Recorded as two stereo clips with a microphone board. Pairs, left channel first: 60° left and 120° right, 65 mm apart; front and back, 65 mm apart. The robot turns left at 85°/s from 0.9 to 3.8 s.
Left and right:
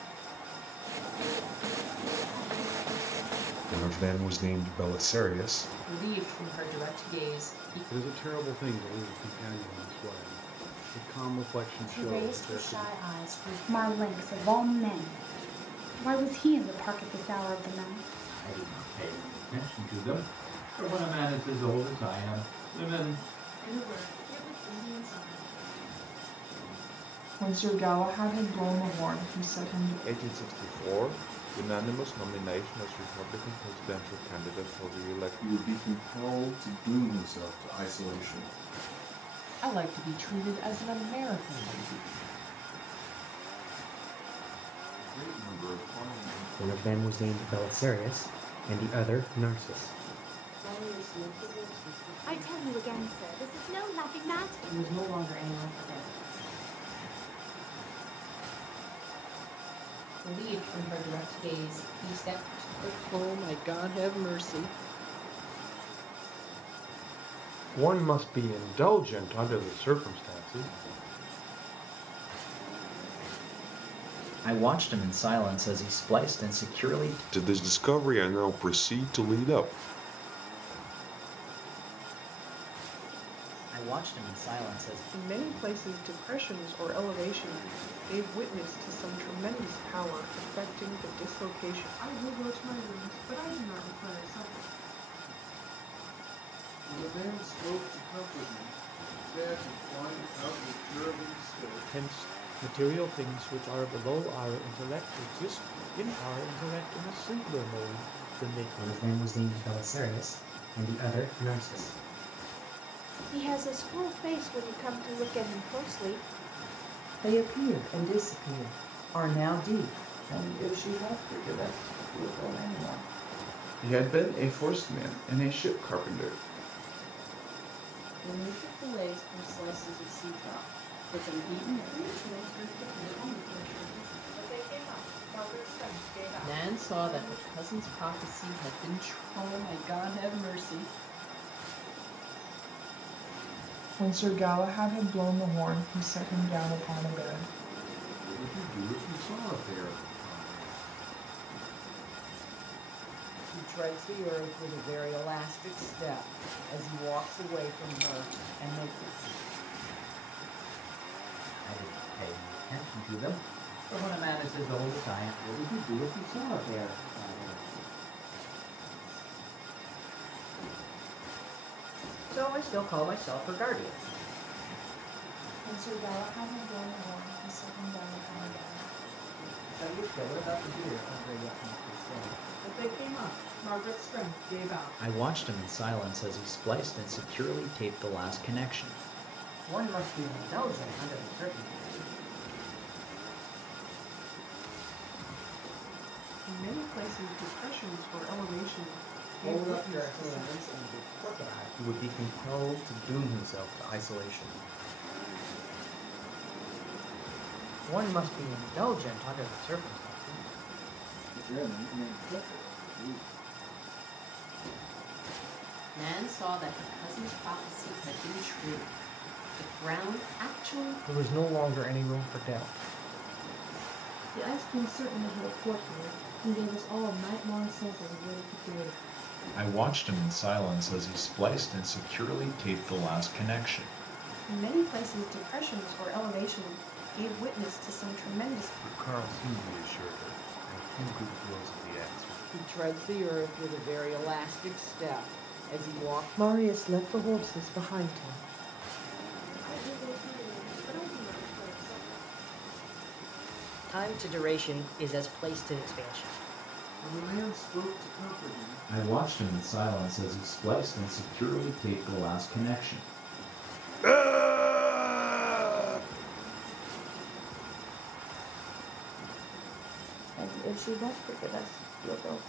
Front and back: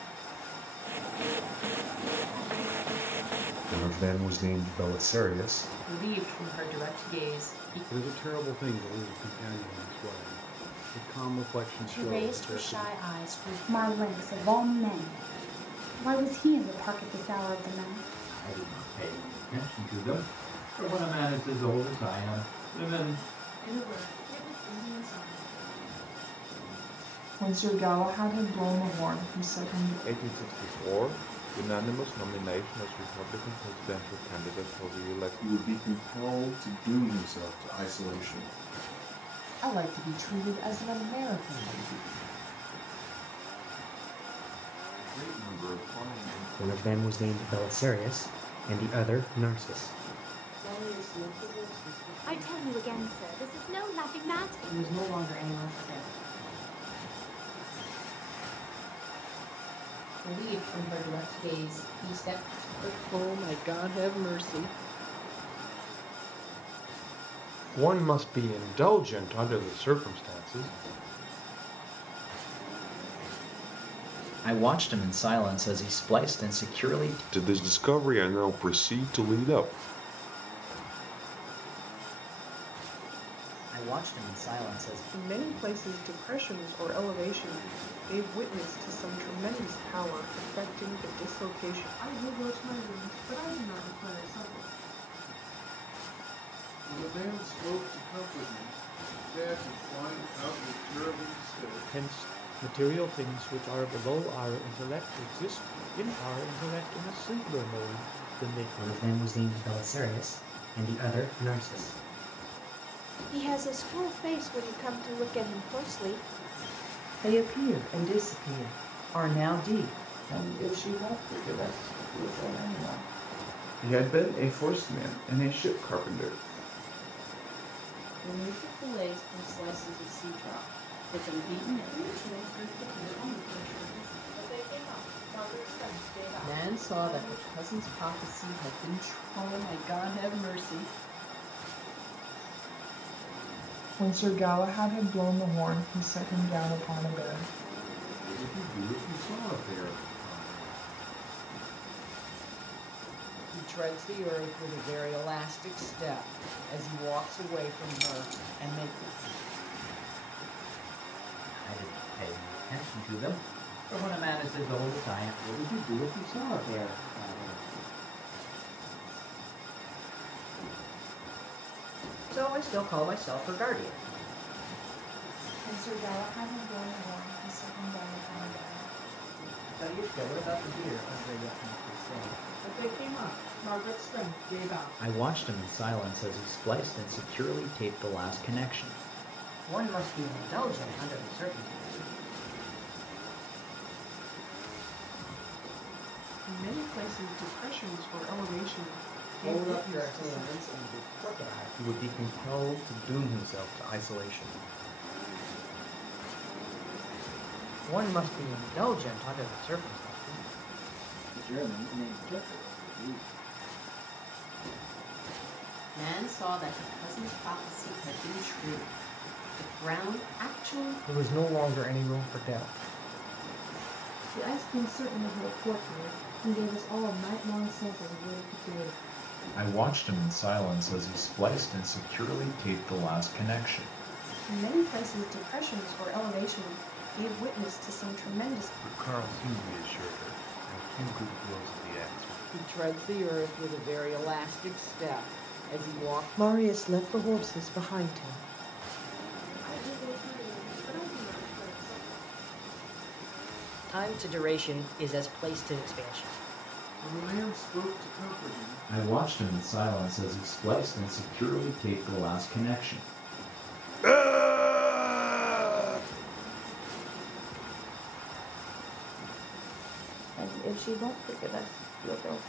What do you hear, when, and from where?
3.7 s a man speaking: 160° left, 1.8 m; by 5.7 s 150° left, 1.8 m
5.9 s a woman speaking: 50° left, 2.5 m
7.9 s a man speaking: 15° left, 1.0 m
11.9 s a woman speaking: 85° right, 2 m
13.7 s a woman speaking: 135° left, 3 m
18.3 s a man speaking: 50° right, 3.5 m
23.6 s a woman speaking: 5° right, 6.5 m
27.4 s a woman speaking: 130° left, 3 m
30.1 s a man speaking: 25° right, 0.9 m
35.4 s a man speaking: 30° left, 5.5 m
39.6 s a woman speaking: straight behind, 1.8 m
45.0 s a man speaking: 65° left, 3 m
46.6 s a man speaking: 55° left, 0.9 m
50.6 s a woman speaking: 10° right, 5.5 m
52.3 s a woman speaking: 45° left, 1.1 m
54.7 s a man speaking: 60° right, 3 m
60.2 s a woman speaking: 5° right, 2.5 m
63.1 s a woman speaking: 165° left, 0.8 m
67.8 s a man speaking: 95° left, 1.3 m
74.4 s a man speaking: 80° right, 1.3 m
77.3 s a man speaking: 140° left, 0.8 m
83.7 s a man speaking: 160° right, 1.4 m
85.1 s a woman speaking: 160° right, 1.4 m
92.0 s a woman speaking: 30° right, 4.5 m
96.9 s a man speaking: 60° left, 6 m
101.9 s a man speaking: 50° right, 0.8 m
108.8 s a man speaking: 65° left, 5.5 m
113.3 s a woman speaking: 75° right, 1.3 m
117.2 s a woman speaking: 70° left, 1.5 m
120.3 s a woman speaking: straight ahead, 7.5 m
123.8 s a man speaking: straight ahead, 1.6 m
128.2 s a woman speaking: 35° left, 5.5 m
131.9 s a woman speaking: 55° right, 4 m
134.3 s a woman speaking: straight ahead, 7.5 m
136.4 s a woman speaking: 160° left, 1.3 m
139.3 s a woman speaking: 60° right, 2 m
144.0 s a woman speaking: 45° right, 2.5 m
148.2 s a man speaking: 40° right, 3.5 m
153.5 s a woman speaking: 90° left, 1.6 m
157.9 s keys jangling: 85° right, 0.6 m
161.5 s a man speaking: 50° left, 3 m
165.4 s a man speaking: 20° left, 5.5 m
172.3 s a man speaking: 115° left, 1.8 m
175.7 s a woman speaking: 45° left, 3 m
179.8 s a man speaking: 40° left, 5 m
182.6 s a woman speaking: 10° left, 6 m
185.0 s a man speaking: 5° right, 1.0 m
189.7 s a man speaking: 75° right, 2.5 m
196.5 s a woman speaking: 105° left, 2.5 m
199.4 s a man speaking: 30° left, 4.5 m
201.8 s a man speaking: 45° left, 1.7 m
207.9 s a man speaking: 65° right, 1.5 m
211.3 s a man speaking: 55° left, 5.5 m
215.9 s a woman speaking: 50° right, 3 m
221.1 s a man speaking: 25° left, 1.2 m
224.3 s a woman speaking: 35° right, 4 m
229.6 s a man speaking: 30° right, 2 m
234.5 s a woman speaking: 20° left, 2 m
238.8 s a man speaking: 50° left, 1.3 m
242.5 s a woman speaking: 155° right, 1.2 m
246.4 s a woman speaking: 75° right, 1.3 m
249.6 s a woman speaking: 50° left, 5 m
253.9 s a man speaking: 115° left, 1.3 m
257.0 s a man speaking: 55° left, 5.5 m
258.9 s a man speaking: 40° left, 3 m
264.0 s a shout: 40° left, 0.8 m
270.4 s a woman speaking: 50° left, 1.4 m